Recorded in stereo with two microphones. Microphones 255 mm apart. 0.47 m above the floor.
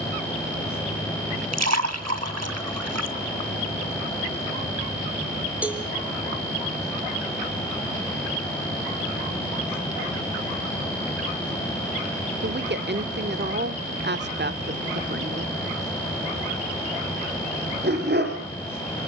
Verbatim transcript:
Did we get anything at all? Asked Beth with a quiver in her voice.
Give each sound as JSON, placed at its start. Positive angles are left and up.
{"t": 1.5, "sound": "a splash", "side_deg": -75, "distance_m": 2.0}
{"t": 5.6, "sound": "a cowbell", "side_deg": -5, "distance_m": 4.0}
{"t": 12.4, "sound": "a woman speaking", "side_deg": -45, "distance_m": 1.1}
{"t": 17.8, "sound": "a dog barking", "side_deg": -40, "distance_m": 3.5}